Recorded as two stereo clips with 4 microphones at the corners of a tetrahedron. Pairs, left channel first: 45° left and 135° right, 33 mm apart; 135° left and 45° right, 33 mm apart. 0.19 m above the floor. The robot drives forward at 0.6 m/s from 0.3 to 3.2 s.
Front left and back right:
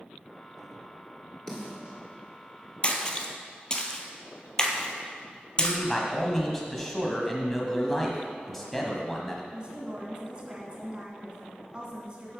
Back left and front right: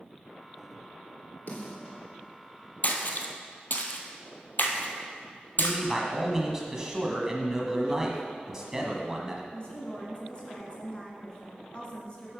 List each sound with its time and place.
1.5 s a snare drum: 120° left, 3 m; by 1.7 s 125° left, 3.5 m
2.8 s a splash: 100° left, 1.1 m; by 5.8 s 110° left, 1.1 m
5.6 s a man speaking: 25° right, 1.2 m
9.5 s a woman speaking: 175° left, 2.5 m